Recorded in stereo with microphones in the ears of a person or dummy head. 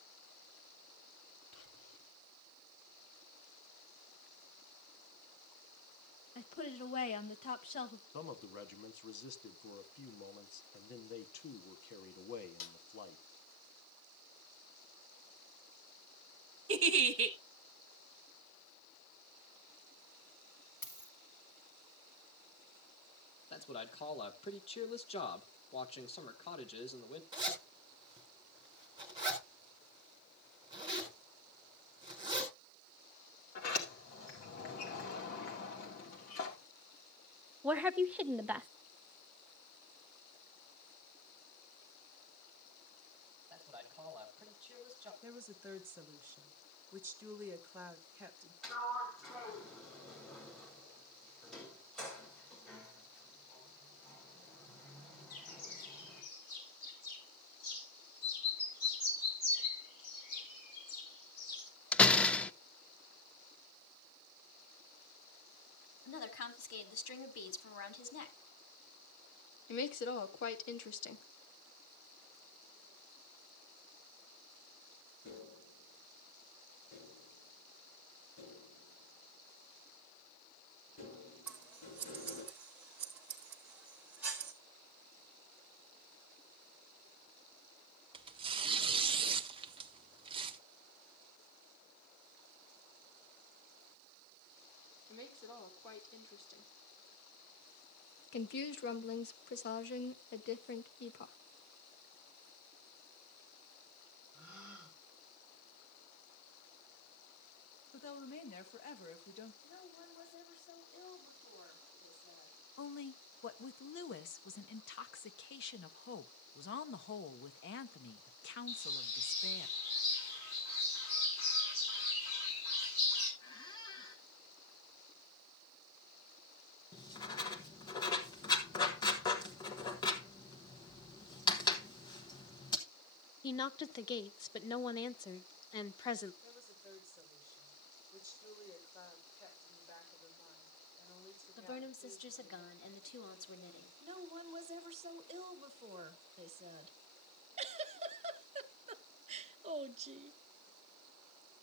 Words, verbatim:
I put it away on the top shelf. Some of the regiments resisted for a few moments, and then they too were carried away in the flight. That's what I'd call a pretty cheerless job, watching summer cottages in the winter. Where have you hidden the best? That's what I'd call a pretty cheerless job. There was a third solution, which Julia Cloud kept in. Another confiscated the string of beads from around his neck. It makes it all quite interesting. It makes it all quite interesting. Confused rumblings presaging a different epoch. But they'll remain there forever if we don't... No one was ever so ill before, they said. Only what with Lewis was an intoxication of hope was on the whole with Anthony a counsel of despair. He knocked at the gates, but no one answered, and presently... There was a third solution, which Julia Cloud kept in the back of her mind, and only to... The Burnham sisters had gone, and the two aunts were knitting. No one was ever so ill before, they said. Oh, gee.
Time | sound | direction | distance
1.5 | whispering | 85° left | 4.5 m
6.3 | a woman speaking | 40° left (ahead or behind) | 1.2 m
8.1 | a man speaking | 70° left (ahead or behind) | 1.4 m
12.6 | a snare drum | 45° left (ahead or behind) | 1.2 m
16.7 | a giggle | 75° right (ahead or behind) | 1.0 m
20.8 | a dropped coin | 10° left (ahead or behind) | 1.4 m
23.5 | a man speaking | 35° left (ahead or behind) | 1.6 m
27.3 | a zipper | 25° right (ahead or behind) | 3.5 m
33.5 | a sliding door | 55° left (ahead or behind) | 2 m
37.6 | a woman speaking | 5° right (ahead or behind) | 0.5 m
43.5 | a man speaking | 10° right (ahead or behind) | 6.5 m
45.2 | a woman speaking | 10° right (ahead or behind) | 1.1 m
48.6 | a sliding door | centre (ahead or behind) | 4 m
55.3 | a bird | 55° left (ahead or behind) | 4 m
61.9 | a door slam | 10° left (ahead or behind) | 0.5 m
66.0 | a woman speaking | 85° left | 3 m
69.7 | a woman speaking | 80° left | 1.6 m
75.2 | tapping | 40° left (ahead or behind) | 9.5 m
81.5 | scissors | 10° right (ahead or behind) | 1.2 m
88.1 | tearing paper | 25° right (ahead or behind) | 0.6 m
95.1 | a woman speaking | 15° left (ahead or behind) | 3 m
98.3 | a woman speaking | 50° left (ahead or behind) | 1.1 m
104.3 | a gasp | 5° right (ahead or behind) | 4.5 m
107.9 | a woman speaking | 45° left (ahead or behind) | 1.6 m
109.6 | a woman speaking | 55° left (ahead or behind) | 8 m
112.8 | a woman speaking | 60° left (ahead or behind) | 0.9 m
118.7 | a bird | 75° left (ahead or behind) | 9 m
123.4 | a squeak | 20° left (ahead or behind) | 1.4 m
126.9 | writing | 25° left (ahead or behind) | 1.2 m
133.4 | a woman speaking | 25° left (ahead or behind) | 0.6 m
136.4 | a woman speaking | 10° left (ahead or behind) | 5 m
141.6 | a woman speaking | 70° left (ahead or behind) | 2 m
144.0 | a woman speaking | 35° right (ahead or behind) | 1.1 m
147.6 | a giggle | 35° right (ahead or behind) | 0.6 m